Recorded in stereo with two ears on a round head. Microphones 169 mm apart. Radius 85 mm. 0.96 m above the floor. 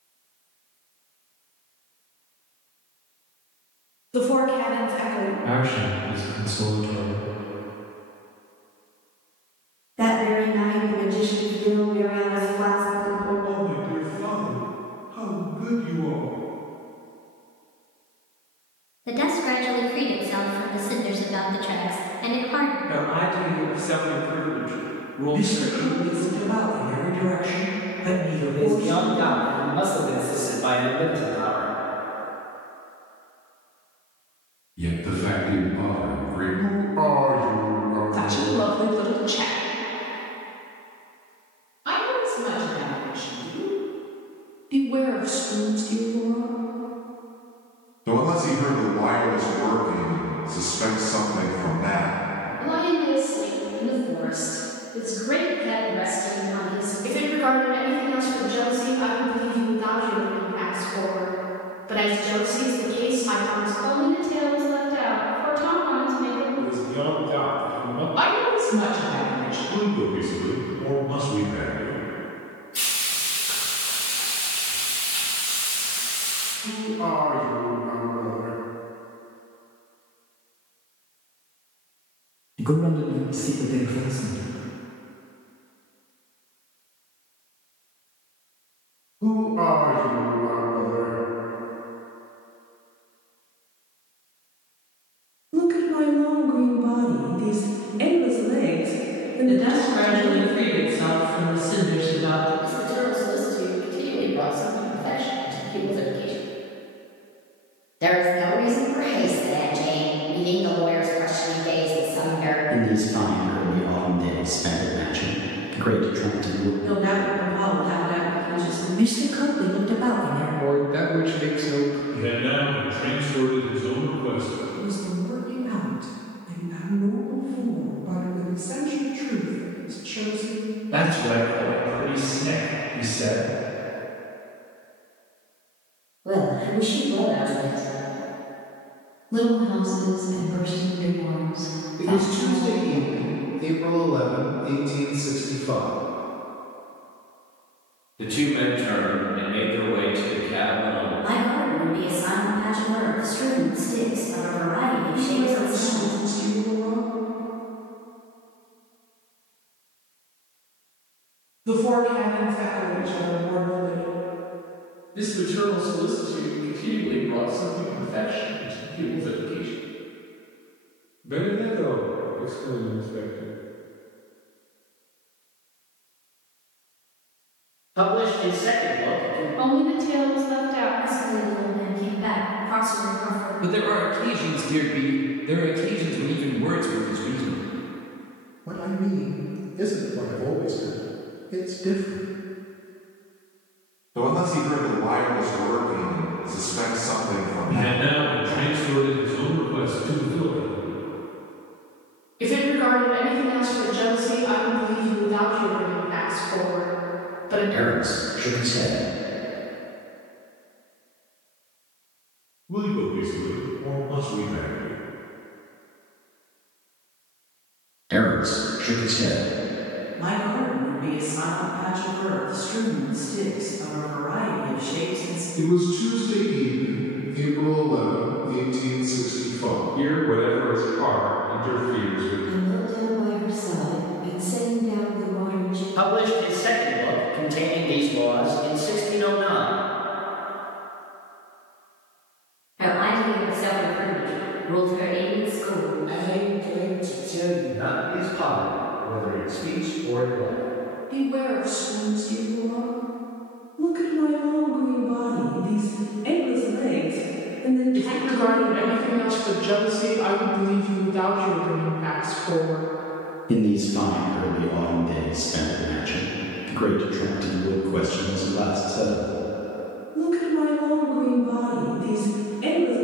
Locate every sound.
4.1 s a woman speaking: 35° left (ahead or behind), 0.6 m
5.4 s a man speaking: 35° right (ahead or behind), 1.0 m
10.0 s a woman speaking: 5° right (ahead or behind), 1.9 m
13.4 s a man speaking: 10° right (ahead or behind), 1.3 m
19.1 s a woman speaking: 65° left (ahead or behind), 0.6 m
22.9 s a woman speaking: 45° left (ahead or behind), 0.7 m
25.3 s a man speaking: 55° left (ahead or behind), 1.6 m
28.6 s a man speaking: 40° left (ahead or behind), 1.5 m
34.8 s a man speaking: 65° left (ahead or behind), 1.3 m
36.6 s a man speaking: 25° right (ahead or behind), 0.5 m
38.1 s a woman speaking: 15° left (ahead or behind), 0.6 m
41.9 s a woman speaking: 40° right (ahead or behind), 1.8 m
44.7 s a woman speaking: 30° right (ahead or behind), 0.6 m
48.1 s a man speaking: 40° left (ahead or behind), 0.7 m
52.6 s a woman speaking: 30° left (ahead or behind), 1.3 m
57.0 s a woman speaking: 15° right (ahead or behind), 1.1 m
63.8 s a woman speaking: 35° right (ahead or behind), 0.9 m
66.6 s a man speaking: 45° right (ahead or behind), 0.7 m
68.2 s a woman speaking: 35° left (ahead or behind), 1.6 m
69.7 s a man speaking: 50° left (ahead or behind), 1.3 m
72.8 s frying: 70° left (ahead or behind), 1.8 m
76.6 s a man speaking: centre (ahead or behind), 1.8 m
82.6 s a man speaking: 5° left (ahead or behind), 1.2 m
89.2 s a man speaking: 35° left (ahead or behind), 1.6 m
95.5 s a woman speaking: 50° right (ahead or behind), 0.5 m
99.5 s a woman speaking: 80° left, 1.7 m
102.6 s a woman speaking: 20° left (ahead or behind), 0.8 m
108.0 s a woman speaking: 50° left (ahead or behind), 0.9 m
112.7 s a man speaking: 55° right (ahead or behind), 0.7 m
116.8 s a woman speaking: 45° left (ahead or behind), 1.6 m
119.0 s a man speaking: 25° right (ahead or behind), 0.5 m
120.6 s a man speaking: 5° right (ahead or behind), 0.5 m
122.1 s a man speaking: 65° left (ahead or behind), 1.7 m
124.7 s a woman speaking: 25° right (ahead or behind), 1.0 m
130.9 s a man speaking: 25° right (ahead or behind), 1.6 m
136.2 s a woman speaking: 20° right (ahead or behind), 1.4 m
139.3 s a woman speaking: 10° left (ahead or behind), 1.3 m
142.0 s a man speaking: 30° left (ahead or behind), 1.9 m
148.2 s a man speaking: 25° left (ahead or behind), 0.9 m
151.2 s a woman speaking: 30° right (ahead or behind), 1.3 m
155.2 s a woman speaking: 20° right (ahead or behind), 1.8 m
161.7 s a woman speaking: 30° right (ahead or behind), 1.2 m
165.2 s a woman speaking: 45° left (ahead or behind), 1.9 m
171.2 s a man speaking: 45° left (ahead or behind), 1.1 m
178.0 s a man speaking: 60° left (ahead or behind), 1.8 m
179.6 s a woman speaking: 40° right (ahead or behind), 0.5 m
181.0 s a woman speaking: 65° left (ahead or behind), 1.5 m
183.6 s a man speaking: 40° right (ahead or behind), 0.7 m
188.7 s a man speaking: 15° right (ahead or behind), 0.8 m
194.2 s a man speaking: 25° left (ahead or behind), 1.2 m
197.7 s a man speaking: 15° left (ahead or behind), 1.3 m
202.4 s a woman speaking: 35° left (ahead or behind), 1.8 m
207.7 s a man speaking: 25° right (ahead or behind), 1.1 m
212.7 s a man speaking: 30° left (ahead or behind), 0.5 m
218.1 s a man speaking: 5° right (ahead or behind), 0.7 m
220.2 s a woman speaking: 65° left (ahead or behind), 1.5 m
225.6 s a man speaking: 25° left (ahead or behind), 1.3 m
229.9 s a man speaking: 60° left (ahead or behind), 1.7 m
232.5 s a woman speaking: 20° left (ahead or behind), 0.6 m
236.0 s a man speaking: 70° left (ahead or behind), 0.7 m
242.8 s a woman speaking: 65° left (ahead or behind), 1.9 m
246.1 s a man speaking: 25° right (ahead or behind), 1.5 m
247.7 s a man speaking: 15° right (ahead or behind), 1.1 m
251.1 s a woman speaking: 30° right (ahead or behind), 1.4 m
253.8 s a woman speaking: 65° left (ahead or behind), 2.0 m
257.9 s a woman speaking: 5° left (ahead or behind), 0.8 m
263.5 s a man speaking: 35° left (ahead or behind), 0.6 m
270.1 s a woman speaking: 75° left (ahead or behind), 1.9 m